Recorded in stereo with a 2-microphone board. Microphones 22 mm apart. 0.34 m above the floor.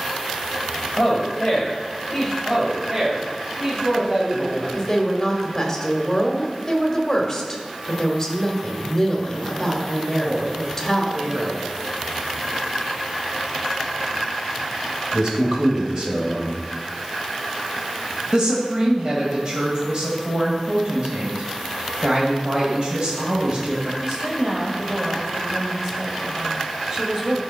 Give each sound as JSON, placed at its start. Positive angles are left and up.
{"t": 1.0, "sound": "a man speaking", "side_deg": 25, "distance_m": 1.8}
{"t": 2.5, "sound": "a man speaking", "side_deg": -45, "distance_m": 2.5}
{"t": 4.7, "sound": "a woman speaking", "side_deg": 15, "distance_m": 1.4}
{"t": 10.2, "sound": "a man speaking", "side_deg": -30, "distance_m": 3.0}
{"t": 15.1, "sound": "a man speaking", "side_deg": -45, "distance_m": 1.7}
{"t": 18.3, "sound": "a woman speaking", "side_deg": -40, "distance_m": 1.5}
{"t": 24.0, "sound": "a woman speaking", "side_deg": -30, "distance_m": 1.7}